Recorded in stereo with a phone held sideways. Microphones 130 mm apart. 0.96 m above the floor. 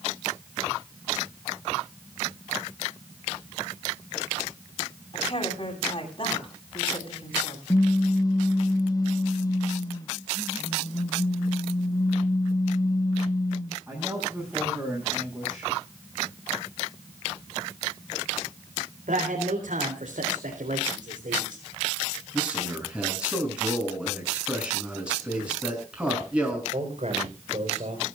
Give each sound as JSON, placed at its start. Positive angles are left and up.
{"t": 5.1, "sound": "a woman speaking", "side_deg": 40, "distance_m": 8.0}
{"t": 7.7, "sound": "a pop", "side_deg": 30, "distance_m": 0.7}
{"t": 13.9, "sound": "a man speaking", "side_deg": -10, "distance_m": 9.0}
{"t": 19.1, "sound": "a man speaking", "side_deg": -80, "distance_m": 3.5}
{"t": 22.3, "sound": "a man speaking", "side_deg": -10, "distance_m": 8.5}
{"t": 26.7, "sound": "a man speaking", "side_deg": -55, "distance_m": 5.0}